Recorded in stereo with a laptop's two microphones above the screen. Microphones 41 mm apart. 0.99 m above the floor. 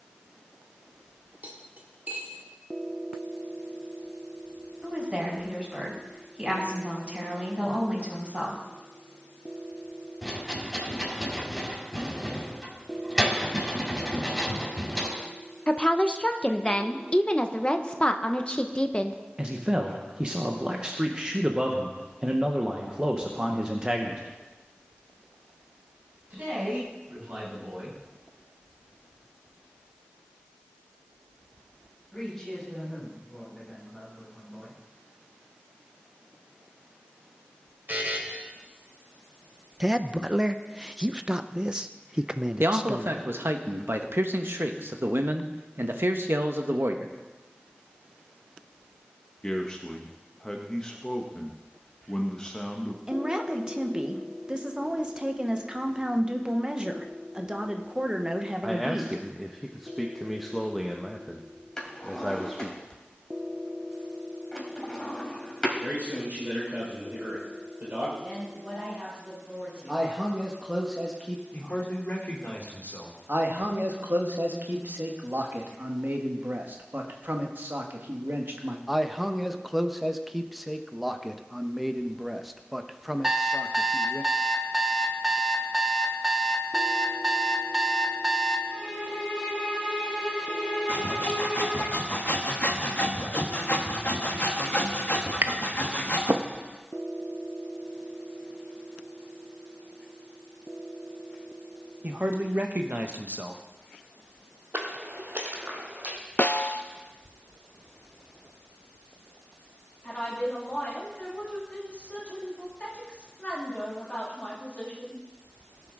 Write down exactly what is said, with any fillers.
"Who is there in Petersburg?" he asked involuntarily, though only to himself. Her pallor struck him then, even as the red spot on her cheek deepened. As he fell, he saw a black streak shoot above him, and another lying close upon his antagonist. "Today," replied the boy. Three cheers to the moon, roared the grandmother with one boy. "Tad Butler, you stop this," he commanded. The awful sternly. Effect was heightened by the piercing shrieks of the women and the fierce yells of the warrior. Scarcely had he spoken when the sound of... In rapid tempi, this is always taken as compound duple measure, a dotted quarter note having I a beat. I asked him if he could speak to me slowly and rapid, as I was speaking. Very soon she let her cubs into the earth. The dog... And what I have to look forward to. I hung as close as keep... He hardly recognized himself. I hung as close as keepsake locket on maiden breast, but from its socket he wrenched my... I hung as close as keepsake locket on maiden breast, but from its socket he wrenched... He hardly recognized himself. Had I been a lion, there would have been certain prophetic slander about my position.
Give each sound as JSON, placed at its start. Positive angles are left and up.
{"t": 1.4, "sound": "cutlery clinking", "side_deg": -45, "distance_m": 1.6}
{"t": 4.8, "sound": "a woman speaking", "side_deg": -30, "distance_m": 5.0}
{"t": 10.2, "sound": "a rattle", "side_deg": 0, "distance_m": 4.5}
{"t": 15.7, "sound": "a woman speaking", "side_deg": 25, "distance_m": 0.7}
{"t": 19.4, "sound": "a man speaking", "side_deg": -25, "distance_m": 0.9}
{"t": 26.3, "sound": "a man speaking", "side_deg": -40, "distance_m": 6.0}
{"t": 32.1, "sound": "a man speaking", "side_deg": 15, "distance_m": 5.5}
{"t": 37.9, "sound": "a buzzer", "side_deg": -50, "distance_m": 3.5}
{"t": 39.8, "sound": "a man speaking", "side_deg": -20, "distance_m": 0.5}
{"t": 42.6, "sound": "a man speaking", "side_deg": -65, "distance_m": 1.0}
{"t": 49.4, "sound": "a man speaking", "side_deg": 20, "distance_m": 0.9}
{"t": 53.1, "sound": "a woman speaking", "side_deg": -20, "distance_m": 0.9}
{"t": 58.6, "sound": "a man speaking", "side_deg": 0, "distance_m": 0.6}
{"t": 61.8, "sound": "a drawer", "side_deg": 20, "distance_m": 3.5}
{"t": 65.8, "sound": "a man speaking", "side_deg": -45, "distance_m": 4.5}
{"t": 68.2, "sound": "a woman speaking", "side_deg": -30, "distance_m": 6.0}
{"t": 69.9, "sound": "a man speaking", "side_deg": -20, "distance_m": 1.6}
{"t": 71.5, "sound": "a man speaking", "side_deg": 50, "distance_m": 3.0}
{"t": 73.3, "sound": "a man speaking", "side_deg": -55, "distance_m": 1.3}
{"t": 78.9, "sound": "a man speaking", "side_deg": -5, "distance_m": 1.1}
{"t": 83.2, "sound": "an alarm clock", "side_deg": -10, "distance_m": 0.7}
{"t": 88.7, "sound": "a violin", "side_deg": 15, "distance_m": 5.5}
{"t": 90.9, "sound": "sawing", "side_deg": 45, "distance_m": 1.3}
{"t": 95.4, "sound": "tapping", "side_deg": -55, "distance_m": 0.5}
{"t": 102.0, "sound": "a man speaking", "side_deg": -45, "distance_m": 1.1}
{"t": 104.7, "sound": "footsteps", "side_deg": -45, "distance_m": 1.5}
{"t": 106.4, "sound": "a snare drum", "side_deg": 45, "distance_m": 0.5}
{"t": 110.0, "sound": "a woman speaking", "side_deg": 35, "distance_m": 2.5}